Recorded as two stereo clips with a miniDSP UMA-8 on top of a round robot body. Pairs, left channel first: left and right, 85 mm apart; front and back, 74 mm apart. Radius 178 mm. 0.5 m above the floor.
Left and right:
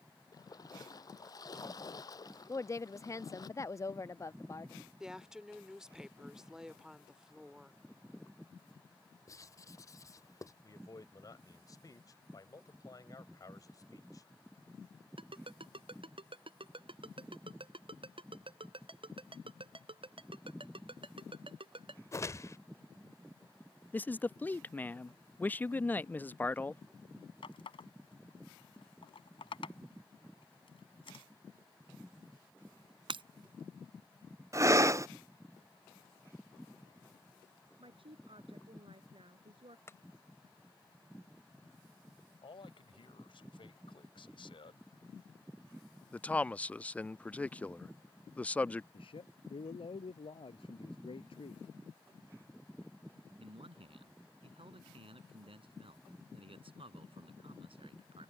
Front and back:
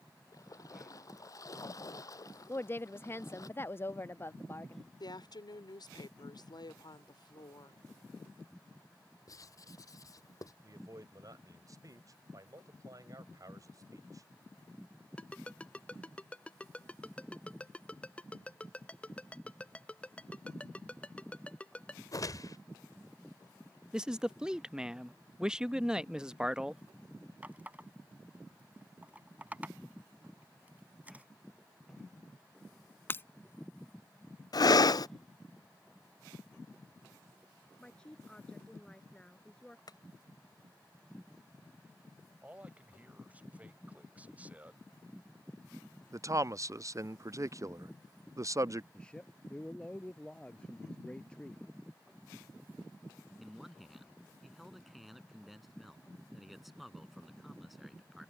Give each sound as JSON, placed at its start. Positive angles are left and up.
{"t": 0.3, "sound": "a splash", "azimuth_deg": 45}
{"t": 2.5, "sound": "a woman speaking", "azimuth_deg": 50}
{"t": 5.0, "sound": "a woman speaking", "azimuth_deg": -5}
{"t": 9.3, "sound": "writing", "azimuth_deg": 40}
{"t": 10.6, "sound": "a man speaking", "azimuth_deg": 140}
{"t": 15.2, "sound": "a ringtone", "azimuth_deg": -75}
{"t": 22.1, "sound": "a whoosh", "azimuth_deg": 35}
{"t": 23.9, "sound": "a man speaking", "azimuth_deg": 115}
{"t": 27.4, "sound": "a running tap", "azimuth_deg": 110}
{"t": 33.1, "sound": "breaking glass", "azimuth_deg": -60}
{"t": 34.5, "sound": "breathing", "azimuth_deg": -35}
{"t": 37.8, "sound": "a woman speaking", "azimuth_deg": -80}
{"t": 39.9, "sound": "chopping", "azimuth_deg": 30}
{"t": 42.4, "sound": "a man speaking", "azimuth_deg": 110}
{"t": 46.1, "sound": "a man speaking", "azimuth_deg": 160}
{"t": 48.9, "sound": "a man speaking", "azimuth_deg": 80}
{"t": 53.4, "sound": "a man speaking", "azimuth_deg": -90}